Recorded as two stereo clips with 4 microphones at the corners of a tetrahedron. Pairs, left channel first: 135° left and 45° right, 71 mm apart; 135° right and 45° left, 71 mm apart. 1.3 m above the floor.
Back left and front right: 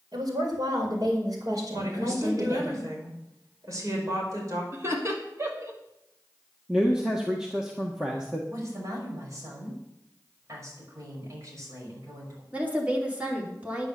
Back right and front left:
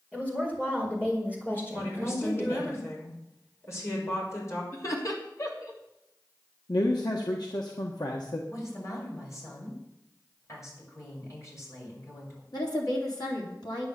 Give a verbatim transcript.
It was worthwhile debating this question, But he could still do everything, as he had bought the dog. News has reached us from France that... What is the matter, my son? Asked the queen anxiously and go into... Let us obey the sun, blind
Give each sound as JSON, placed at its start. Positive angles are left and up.
{"t": 0.1, "sound": "a woman speaking", "azimuth_deg": -60, "distance_m": 5.0}
{"t": 1.7, "sound": "a woman speaking", "azimuth_deg": -85, "distance_m": 6.0}
{"t": 4.7, "sound": "laughter", "azimuth_deg": -95, "distance_m": 3.5}
{"t": 6.7, "sound": "a man speaking", "azimuth_deg": -125, "distance_m": 1.6}
{"t": 8.5, "sound": "a woman speaking", "azimuth_deg": -90, "distance_m": 6.0}
{"t": 12.5, "sound": "a woman speaking", "azimuth_deg": -115, "distance_m": 4.0}